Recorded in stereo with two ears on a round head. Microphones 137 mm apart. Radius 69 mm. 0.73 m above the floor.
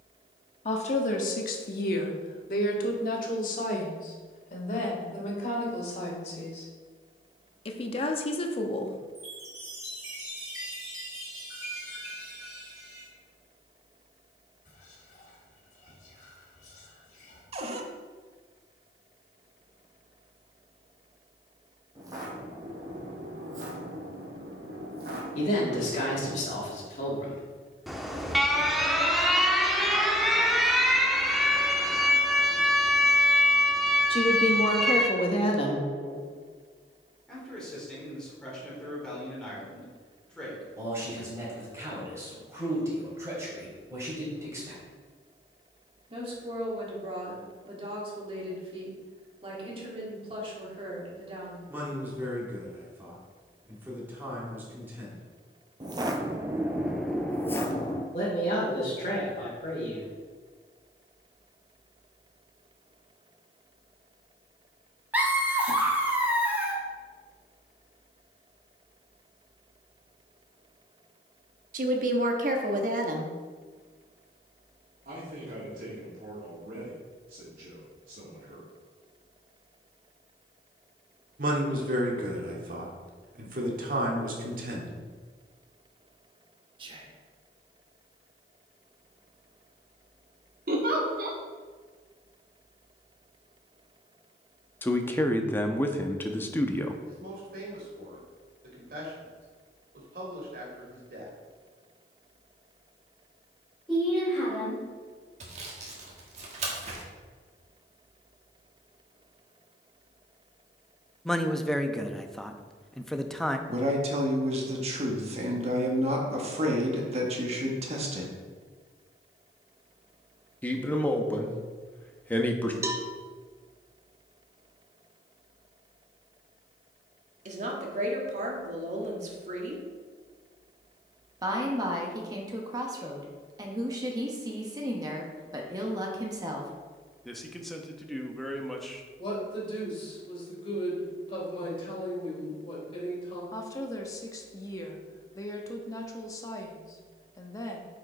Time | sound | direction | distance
0.7 | a woman speaking | 40° left (ahead or behind) | 0.9 m
7.7 | a woman speaking | 40° left (ahead or behind) | 0.9 m
9.2 | a chime | 25° right (ahead or behind) | 3.5 m
14.7 | whispering | 50° left (ahead or behind) | 2 m
17.5 | a cupboard door | 40° right (ahead or behind) | 0.8 m
21.9 | footsteps | 20° right (ahead or behind) | 2 m
25.4 | a man speaking | 50° left (ahead or behind) | 1.9 m
27.9 | an alarm | centre (ahead or behind) | 0.8 m
34.1 | a woman speaking | 35° left (ahead or behind) | 1.0 m
37.3 | a man speaking | 5° left (ahead or behind) | 3 m
40.8 | a man speaking | 20° right (ahead or behind) | 3.5 m
46.1 | a woman speaking | 35° right (ahead or behind) | 2 m
51.7 | a man speaking | 15° right (ahead or behind) | 2 m
55.8 | footsteps | 30° right (ahead or behind) | 1.0 m
58.1 | a man speaking | 40° left (ahead or behind) | 2.0 m
65.1 | laughter | 10° right (ahead or behind) | 1.5 m
71.7 | a woman speaking | 55° right (ahead or behind) | 1.1 m
75.0 | a man speaking | 55° right (ahead or behind) | 2 m
81.4 | a man speaking | 60° right (ahead or behind) | 1.7 m
86.8 | whispering | 35° right (ahead or behind) | 1.2 m
90.7 | a giggle | 65° right (ahead or behind) | 1.1 m
94.8 | a man speaking | 15° left (ahead or behind) | 0.7 m
97.1 | a man speaking | 60° right (ahead or behind) | 2.5 m
103.9 | a woman speaking | 5° left (ahead or behind) | 2.5 m
105.4 | sawing | 45° right (ahead or behind) | 1.6 m
111.2 | a man speaking | 5° left (ahead or behind) | 0.5 m
113.7 | a man speaking | 40° right (ahead or behind) | 1.4 m
120.6 | a man speaking | 10° left (ahead or behind) | 0.8 m
122.8 | a cowbell | 15° right (ahead or behind) | 0.5 m
127.5 | a woman speaking | 50° right (ahead or behind) | 1.5 m
131.4 | a woman speaking | 25° right (ahead or behind) | 1.1 m
137.2 | a man speaking | centre (ahead or behind) | 0.8 m
139.2 | a woman speaking | 35° left (ahead or behind) | 3 m
143.5 | a woman speaking | 20° left (ahead or behind) | 1.0 m